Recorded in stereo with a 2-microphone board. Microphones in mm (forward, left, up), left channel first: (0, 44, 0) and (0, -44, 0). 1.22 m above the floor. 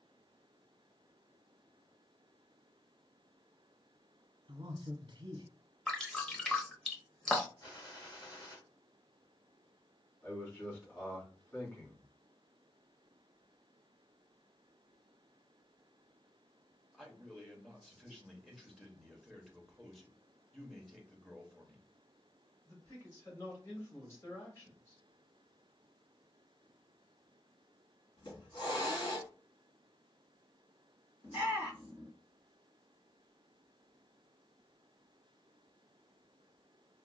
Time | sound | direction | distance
4.5 | a man speaking | 60° right (ahead or behind) | 0.9 m
5.9 | dripping | 10° left (ahead or behind) | 0.7 m
7.6 | a gunshot | 50° left (ahead or behind) | 1.9 m
10.2 | a man speaking | 25° left (ahead or behind) | 2.5 m
16.9 | a man speaking | centre (ahead or behind) | 1.0 m
22.6 | a man speaking | 30° left (ahead or behind) | 2 m
28.2 | a hiss | 55° left (ahead or behind) | 2.5 m
31.2 | a shout | 75° left (ahead or behind) | 1.7 m